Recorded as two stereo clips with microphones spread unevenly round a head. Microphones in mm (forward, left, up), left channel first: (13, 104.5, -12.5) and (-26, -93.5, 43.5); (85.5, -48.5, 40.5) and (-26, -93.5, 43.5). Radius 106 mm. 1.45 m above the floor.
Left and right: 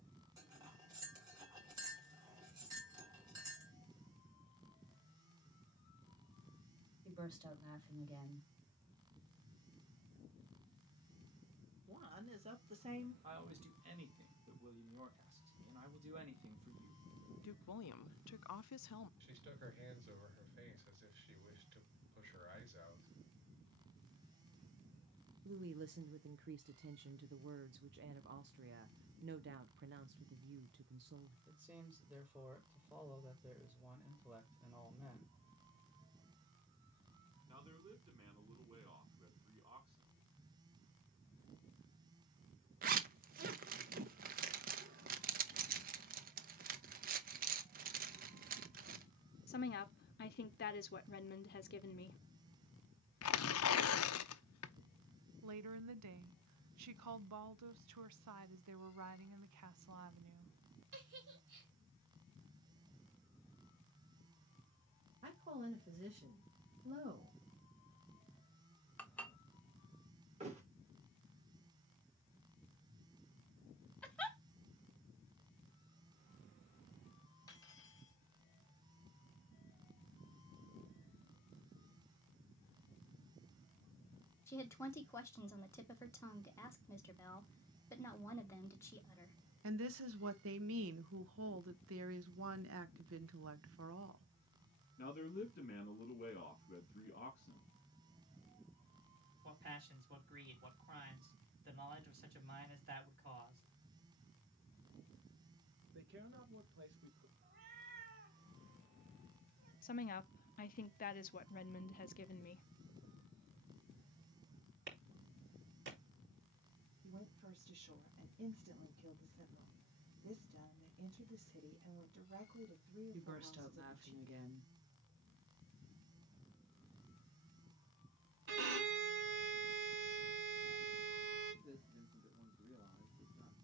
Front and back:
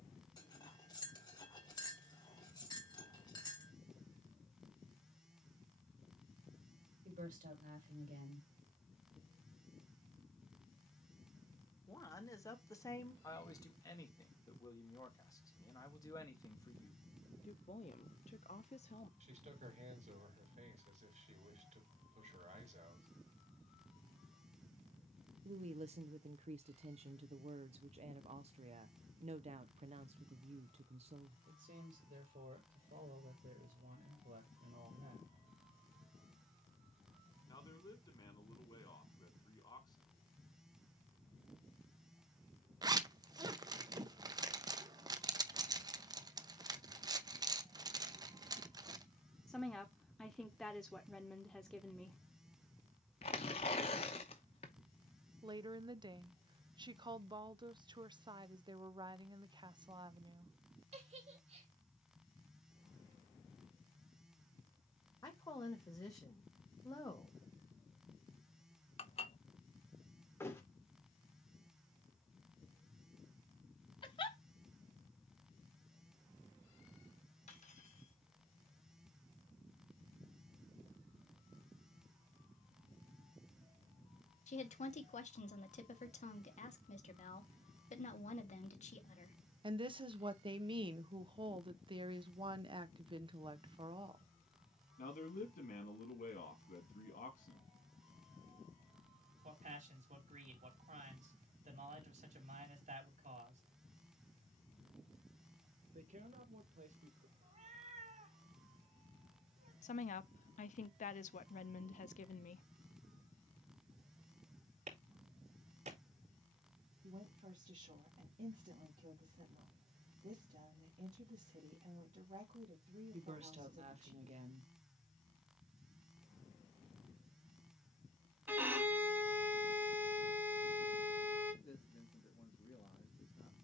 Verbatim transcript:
He burst out laughing again. One is up the same. I always do anything that William York asks me, and I will do anything for you. Duke William took off his helmet. She stuck her hands over her face as if she wished to push her eyes out. Louis listened with increased attention to the words which Anne of Austria no doubt pronounced with a view to console. It seems, therefore, to follow that there is one intellect in all men. Now there lived a man a little way off who had three oxen. Summing up, I think that is what Redmond has given me. Later in the day, she called Baldos to her side as they were riding in the Castle Avenue. I call in a physician. Hello. She had twenty questions on the tip of her tongue to ask Mister Bell, but not one of them did she utter. And this is what they mean who hold that there is one active intellect for all. Now there lived a man a little way off who had three oxen. What passions, what greed, what crimes, the knowledge of such a mind as that would cause. They care not what place we put. Summing up, I think that is what Redmond has given me. He went first ashore and instantly killed the sentinel. This done, they entered the city and went directly to three or four houses. He burst out laughing again. This Vincent at once realized was not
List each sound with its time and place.
0.4 s cutlery clinking: 30° right, 3 m
7.0 s a woman speaking: 175° right, 3.5 m
11.9 s a woman speaking: 40° right, 2 m
13.2 s a man speaking: 40° right, 3 m
17.4 s a woman speaking: 80° left, 0.5 m
19.2 s a man speaking: 140° right, 5 m
25.4 s a woman speaking: 130° right, 0.6 m
31.5 s a man speaking: 175° left, 4 m
37.5 s a man speaking: 30° right, 4.5 m
42.8 s a zipper: 110° right, 0.8 m
49.5 s a woman speaking: 110° left, 0.7 m
53.2 s tearing paper: 70° left, 0.7 m
55.4 s a woman speaking: 105° right, 0.8 m
60.9 s a giggle: 130° right, 3.5 m
65.2 s a woman speaking: 40° right, 2 m
69.0 s dishes clattering: 10° right, 1.0 m
70.4 s a thud: 45° right, 2.5 m
74.0 s a giggle: 15° right, 2 m
77.5 s cutlery clinking: straight ahead, 3.5 m
84.5 s a woman speaking: 5° left, 1.9 m
89.6 s a woman speaking: 110° right, 1.1 m
95.0 s a man speaking: 25° left, 2.5 m
99.4 s a man speaking: 145° right, 4.5 m
105.9 s a man speaking: 140° right, 1.7 m
107.4 s a cat meowing: 140° right, 5 m
109.8 s a woman speaking: 35° left, 0.6 m
114.9 s a clap: 135° right, 4.5 m
117.0 s a woman speaking: 140° right, 2.5 m
123.1 s a woman speaking: 130° right, 1.7 m
128.5 s a violin: 85° right, 2.5 m
131.6 s a man speaking: 30° right, 2.5 m